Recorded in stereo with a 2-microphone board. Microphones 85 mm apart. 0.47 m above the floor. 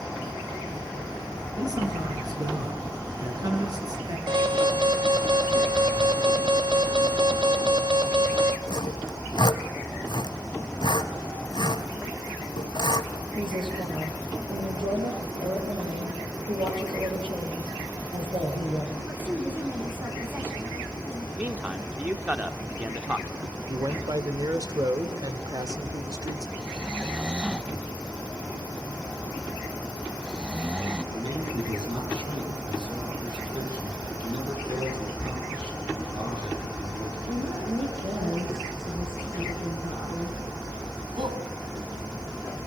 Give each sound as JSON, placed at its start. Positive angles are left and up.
{"t": 1.6, "sound": "a man speaking", "side_deg": -50, "distance_m": 7.0}
{"t": 4.3, "sound": "an alarm", "side_deg": -65, "distance_m": 1.2}
{"t": 8.7, "sound": "sawing", "side_deg": 60, "distance_m": 1.1}
{"t": 13.3, "sound": "a woman speaking", "side_deg": -70, "distance_m": 8.5}
{"t": 19.1, "sound": "a woman speaking", "side_deg": -25, "distance_m": 4.0}
{"t": 21.4, "sound": "a man speaking", "side_deg": -15, "distance_m": 0.8}
{"t": 23.7, "sound": "a man speaking", "side_deg": -50, "distance_m": 1.3}
{"t": 26.6, "sound": "snoring", "side_deg": -10, "distance_m": 0.9}
{"t": 31.1, "sound": "a man speaking", "side_deg": -60, "distance_m": 9.0}
{"t": 37.3, "sound": "a woman speaking", "side_deg": -85, "distance_m": 8.5}
{"t": 41.1, "sound": "a shout", "side_deg": -75, "distance_m": 3.5}